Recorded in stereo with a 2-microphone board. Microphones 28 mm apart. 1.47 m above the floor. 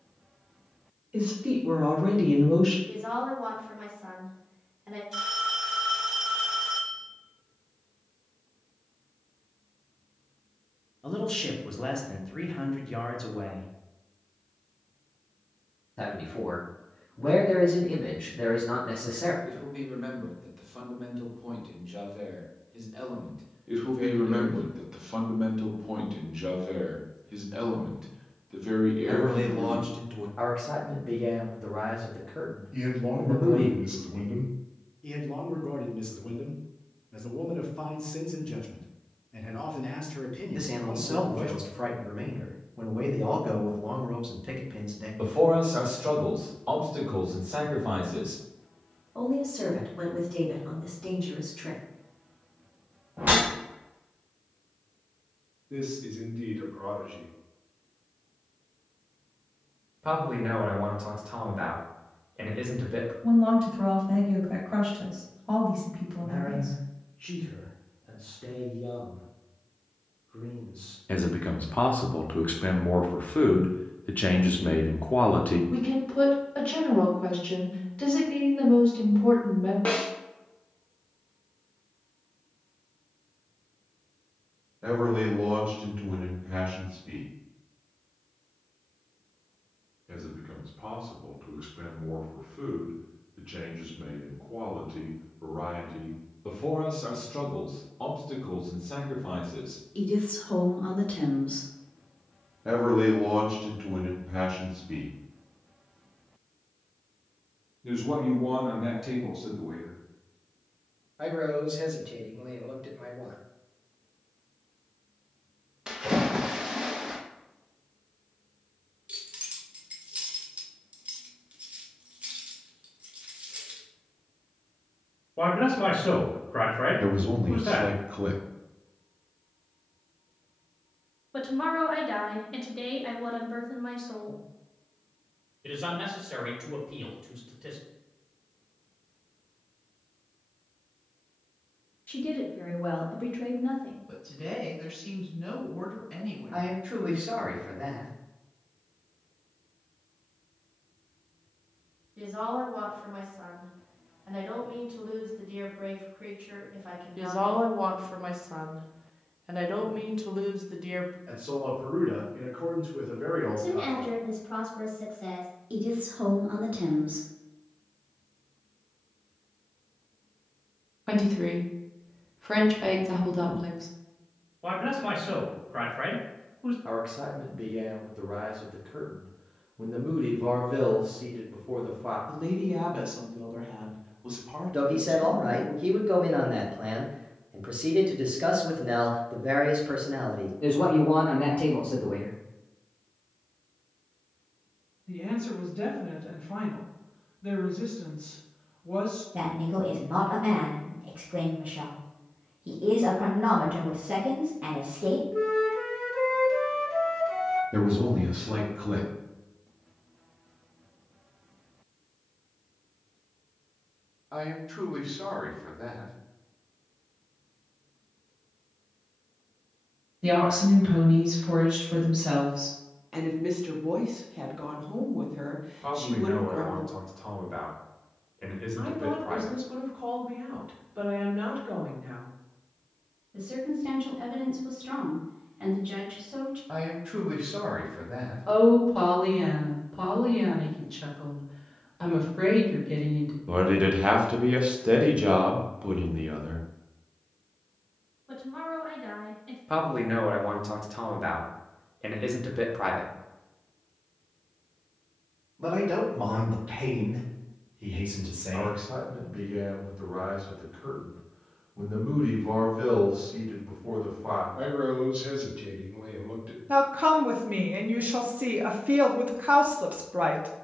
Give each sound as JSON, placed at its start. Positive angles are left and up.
{"t": 1.1, "sound": "a woman speaking", "side_deg": -65, "distance_m": 1.3}
{"t": 2.9, "sound": "a woman speaking", "side_deg": -65, "distance_m": 1.5}
{"t": 5.1, "sound": "a phone ringing", "side_deg": -15, "distance_m": 1.7}
{"t": 11.0, "sound": "a man speaking", "side_deg": 25, "distance_m": 0.7}
{"t": 16.0, "sound": "a man speaking", "side_deg": 45, "distance_m": 0.9}
{"t": 19.4, "sound": "a man speaking", "side_deg": -5, "distance_m": 1.0}
{"t": 23.7, "sound": "a man speaking", "side_deg": -15, "distance_m": 0.9}
{"t": 29.1, "sound": "a man speaking", "side_deg": -30, "distance_m": 0.7}
{"t": 30.4, "sound": "a man speaking", "side_deg": -5, "distance_m": 0.6}
{"t": 32.7, "sound": "a man speaking", "side_deg": -30, "distance_m": 1.2}
{"t": 35.0, "sound": "a man speaking", "side_deg": 35, "distance_m": 0.7}
{"t": 40.5, "sound": "a man speaking", "side_deg": -30, "distance_m": 0.9}
{"t": 45.2, "sound": "a man speaking", "side_deg": -55, "distance_m": 1.8}
{"t": 49.1, "sound": "a woman speaking", "side_deg": 20, "distance_m": 1.0}
{"t": 53.2, "sound": "a whoosh", "side_deg": -70, "distance_m": 0.9}
{"t": 55.7, "sound": "a man speaking", "side_deg": -55, "distance_m": 1.4}
{"t": 60.0, "sound": "a man speaking", "side_deg": -35, "distance_m": 1.2}
{"t": 63.2, "sound": "a woman speaking", "side_deg": -20, "distance_m": 1.5}
{"t": 66.2, "sound": "a man speaking", "side_deg": 55, "distance_m": 0.8}
{"t": 71.1, "sound": "a man speaking", "side_deg": 70, "distance_m": 0.5}
{"t": 75.7, "sound": "a woman speaking", "side_deg": 40, "distance_m": 1.4}
{"t": 79.8, "sound": "a snare drum", "side_deg": 50, "distance_m": 0.8}
{"t": 84.8, "sound": "a man speaking", "side_deg": -60, "distance_m": 1.3}
{"t": 90.1, "sound": "a man speaking", "side_deg": -45, "distance_m": 1.1}
{"t": 96.5, "sound": "a man speaking", "side_deg": 30, "distance_m": 0.7}
{"t": 100.0, "sound": "a woman speaking", "side_deg": 50, "distance_m": 0.9}
{"t": 102.7, "sound": "a man speaking", "side_deg": -15, "distance_m": 0.7}
{"t": 107.8, "sound": "a man speaking", "side_deg": -5, "distance_m": 0.8}
{"t": 111.2, "sound": "a man speaking", "side_deg": -30, "distance_m": 1.2}
{"t": 115.9, "sound": "a splash", "side_deg": -25, "distance_m": 0.7}
{"t": 119.1, "sound": "keys jangling", "side_deg": -45, "distance_m": 0.5}
{"t": 125.4, "sound": "a man speaking", "side_deg": 85, "distance_m": 0.7}
{"t": 127.0, "sound": "a man speaking", "side_deg": -60, "distance_m": 0.6}
{"t": 131.3, "sound": "a woman speaking", "side_deg": 10, "distance_m": 0.9}
{"t": 135.6, "sound": "a man speaking", "side_deg": -25, "distance_m": 1.8}
{"t": 142.1, "sound": "a woman speaking", "side_deg": 65, "distance_m": 0.7}
{"t": 144.1, "sound": "a woman speaking", "side_deg": 0, "distance_m": 1.6}
{"t": 146.5, "sound": "a man speaking", "side_deg": -85, "distance_m": 1.0}
{"t": 152.2, "sound": "a woman speaking", "side_deg": -70, "distance_m": 1.7}
{"t": 157.2, "sound": "a woman speaking", "side_deg": -20, "distance_m": 0.6}
{"t": 161.3, "sound": "a man speaking", "side_deg": -60, "distance_m": 1.6}
{"t": 163.6, "sound": "a woman speaking", "side_deg": 50, "distance_m": 1.3}
{"t": 165.7, "sound": "a woman speaking", "side_deg": -75, "distance_m": 0.6}
{"t": 171.1, "sound": "a woman speaking", "side_deg": 5, "distance_m": 0.9}
{"t": 174.6, "sound": "a man speaking", "side_deg": -20, "distance_m": 1.2}
{"t": 176.8, "sound": "a man speaking", "side_deg": -20, "distance_m": 0.6}
{"t": 182.3, "sound": "a woman speaking", "side_deg": -40, "distance_m": 0.9}
{"t": 184.7, "sound": "a man speaking", "side_deg": -40, "distance_m": 0.7}
{"t": 190.6, "sound": "a man speaking", "side_deg": 85, "distance_m": 0.6}
{"t": 195.1, "sound": "a woman speaking", "side_deg": 45, "distance_m": 1.3}
{"t": 199.3, "sound": "a woman speaking", "side_deg": -65, "distance_m": 0.9}
{"t": 205.3, "sound": "a flute", "side_deg": 20, "distance_m": 0.7}
{"t": 207.7, "sound": "a man speaking", "side_deg": -55, "distance_m": 0.9}
{"t": 214.3, "sound": "a man speaking", "side_deg": -5, "distance_m": 1.0}
{"t": 220.2, "sound": "a woman speaking", "side_deg": -25, "distance_m": 1.6}
{"t": 223.1, "sound": "a woman speaking", "side_deg": -15, "distance_m": 0.9}
{"t": 225.8, "sound": "a man speaking", "side_deg": 10, "distance_m": 1.1}
{"t": 228.8, "sound": "a woman speaking", "side_deg": -75, "distance_m": 1.4}
{"t": 233.3, "sound": "a woman speaking", "side_deg": -55, "distance_m": 1.5}
{"t": 236.7, "sound": "a man speaking", "side_deg": -55, "distance_m": 1.4}
{"t": 238.5, "sound": "a woman speaking", "side_deg": 10, "distance_m": 1.2}
{"t": 243.5, "sound": "a man speaking", "side_deg": -40, "distance_m": 0.6}
{"t": 248.3, "sound": "a woman speaking", "side_deg": 15, "distance_m": 1.4}
{"t": 249.7, "sound": "a man speaking", "side_deg": 0, "distance_m": 0.7}
{"t": 255.6, "sound": "a man speaking", "side_deg": -75, "distance_m": 1.3}
{"t": 258.5, "sound": "a man speaking", "side_deg": -40, "distance_m": 1.7}
{"t": 264.6, "sound": "a man speaking", "side_deg": -55, "distance_m": 0.9}
{"t": 266.7, "sound": "a woman speaking", "side_deg": -65, "distance_m": 0.6}